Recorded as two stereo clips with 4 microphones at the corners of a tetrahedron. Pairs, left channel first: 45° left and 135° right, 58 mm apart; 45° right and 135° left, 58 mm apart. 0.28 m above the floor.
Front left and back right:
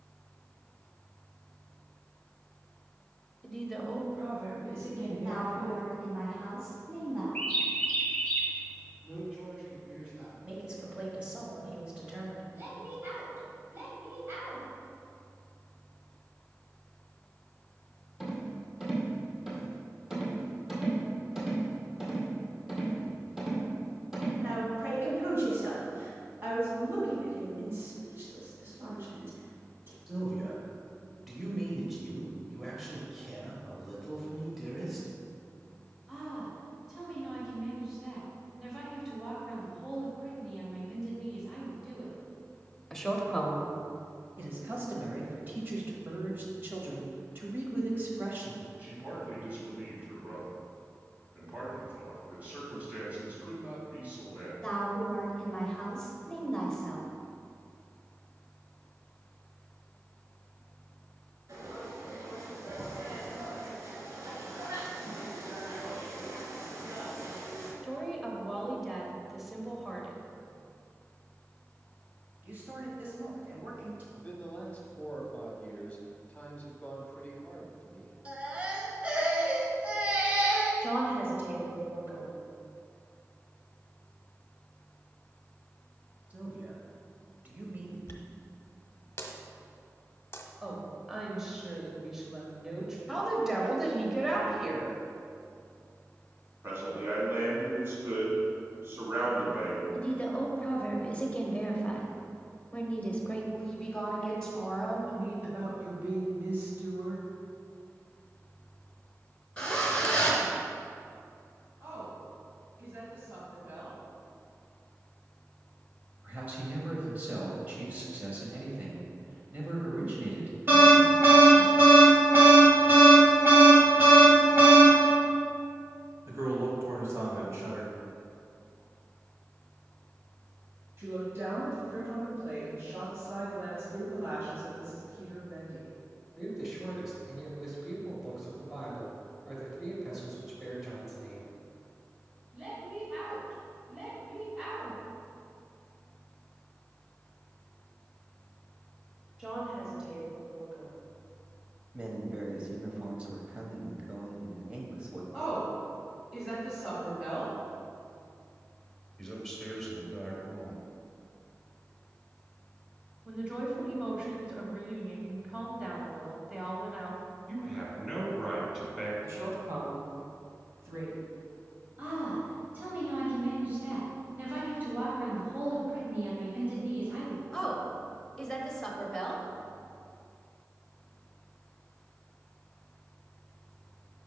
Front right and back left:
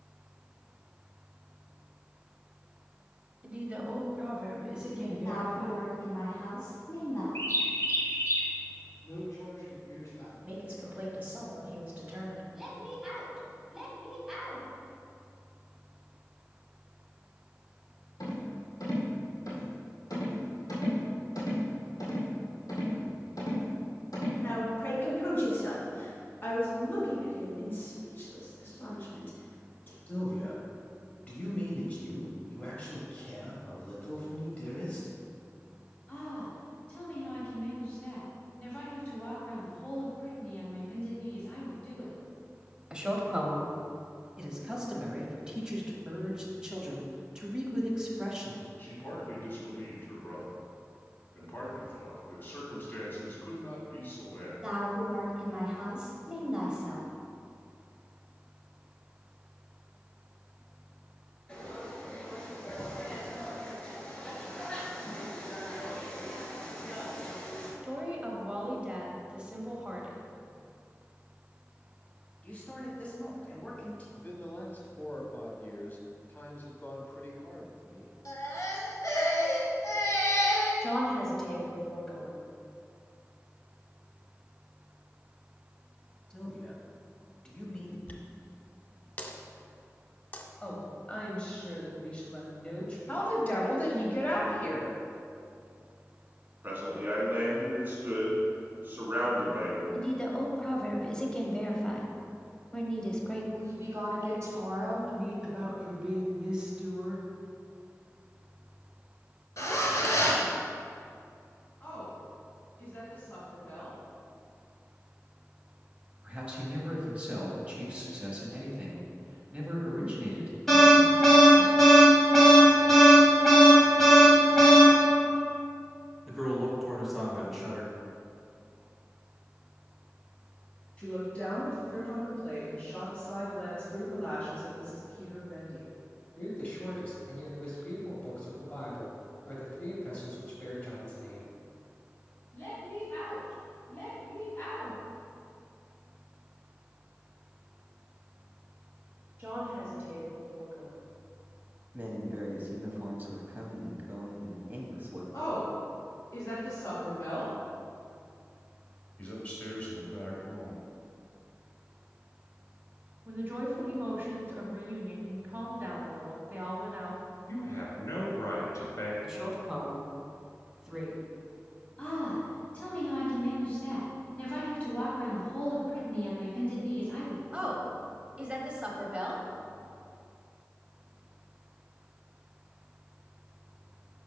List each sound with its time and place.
3.4 s a woman speaking: 100° left, 1.0 m; by 5.8 s 145° right, 2.5 m
5.2 s a woman speaking: 70° right, 1.4 m
7.3 s a bird: 30° right, 1.7 m
9.0 s a man speaking: 65° right, 2.5 m
10.4 s a woman speaking: 165° left, 1.3 m
12.5 s a woman speaking: 150° right, 1.8 m
18.2 s a rattle: 50° right, 1.8 m
24.4 s a woman speaking: 95° right, 2.5 m
30.1 s a man speaking: 50° right, 1.1 m
36.1 s a woman speaking: 55° right, 1.5 m
42.9 s a woman speaking: 115° left, 0.9 m
44.4 s a man speaking: 160° right, 1.2 m
48.8 s a man speaking: 85° right, 2.5 m
54.6 s a woman speaking: 100° left, 1.5 m
61.5 s frying: 115° right, 1.6 m
67.8 s a woman speaking: 140° left, 1.1 m
72.4 s a man speaking: 100° right, 1.9 m
74.2 s a man speaking: 10° right, 1.4 m
78.2 s a baby crying: 65° right, 1.2 m
80.8 s a woman speaking: 120° right, 1.6 m
86.3 s a man speaking: 110° right, 1.2 m
88.1 s a dropped coin: 5° left, 0.7 m
90.6 s a woman speaking: 70° right, 1.0 m
93.1 s a woman speaking: 55° right, 1.2 m
96.6 s a man speaking: 175° right, 2 m
99.9 s a woman speaking: 15° left, 0.9 m
103.5 s a woman speaking: 115° left, 1.7 m
105.1 s a woman speaking: 165° right, 1.8 m
109.6 s a zipper: 25° right, 1.3 m
111.8 s a woman speaking: 95° right, 1.9 m
116.2 s a man speaking: 170° right, 1.7 m
120.7 s an alarm: 125° right, 1.6 m
126.3 s a man speaking: 140° right, 2.0 m
131.0 s a woman speaking: 105° right, 2.5 m
136.4 s a man speaking: 50° right, 1.2 m
142.5 s a woman speaking: 80° right, 1.9 m
149.4 s a woman speaking: 155° left, 1.2 m
151.9 s a man speaking: 165° left, 1.1 m
155.3 s a woman speaking: 60° right, 1.7 m
159.2 s a man speaking: 35° right, 1.5 m
163.2 s a woman speaking: 160° left, 1.6 m
167.5 s a man speaking: 50° right, 2 m
169.2 s a woman speaking: 150° right, 1.7 m
172.0 s a woman speaking: 100° right, 1.5 m
177.5 s a woman speaking: 115° left, 1.1 m